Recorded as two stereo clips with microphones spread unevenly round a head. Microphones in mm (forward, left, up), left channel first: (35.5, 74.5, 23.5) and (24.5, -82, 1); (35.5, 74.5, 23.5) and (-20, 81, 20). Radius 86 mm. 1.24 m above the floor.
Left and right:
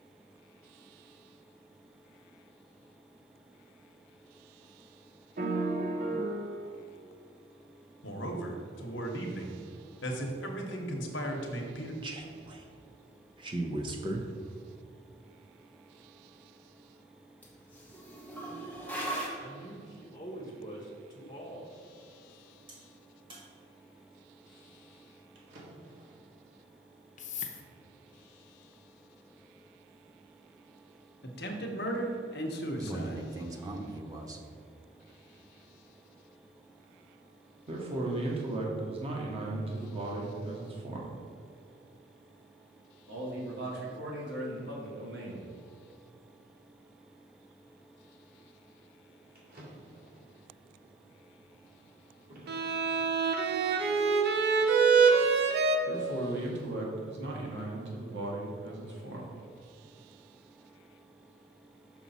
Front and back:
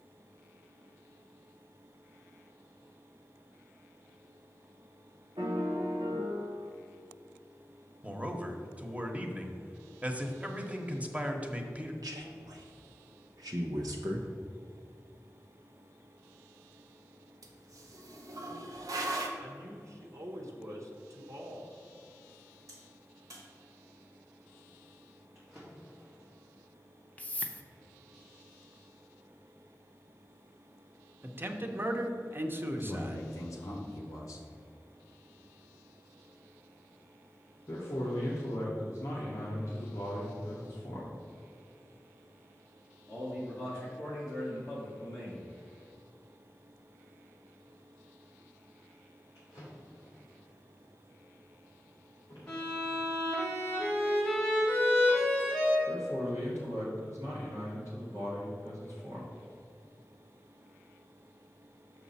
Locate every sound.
5.4 s a piano: 140° right, 0.6 m
8.0 s a man speaking: 110° left, 1.1 m
12.0 s a man speaking: 160° right, 0.8 m
17.4 s a toilet flushing: 170° left, 0.8 m
19.4 s a man speaking: 155° left, 1.1 m
22.7 s a crack: 160° right, 1.6 m
25.4 s a drawer: 95° right, 1.8 m
27.2 s a whoosh: 55° left, 0.6 m
31.2 s a man speaking: 120° left, 0.9 m
32.7 s a man speaking: 35° right, 1.0 m
37.7 s a man speaking: 50° right, 1.1 m
43.1 s a man speaking: 85° right, 2.5 m
49.4 s a drawer: 65° right, 2.5 m
52.5 s a violin: 90° right, 0.8 m
55.9 s a man speaking: 120° right, 1.7 m